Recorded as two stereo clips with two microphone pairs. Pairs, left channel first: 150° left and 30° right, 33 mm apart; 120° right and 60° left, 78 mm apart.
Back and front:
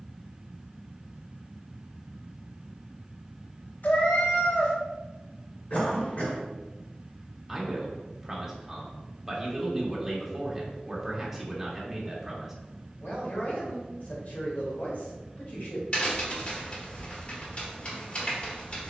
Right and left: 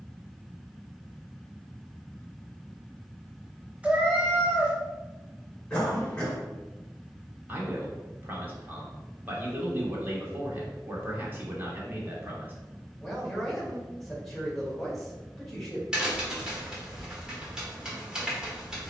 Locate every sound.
3.8 s a cat meowing: 130° left, 0.8 m
5.7 s a cough: 165° left, 1.9 m
7.5 s a man speaking: 35° left, 0.9 m
13.0 s a man speaking: 150° left, 1.6 m
15.9 s a crack: 130° left, 1.1 m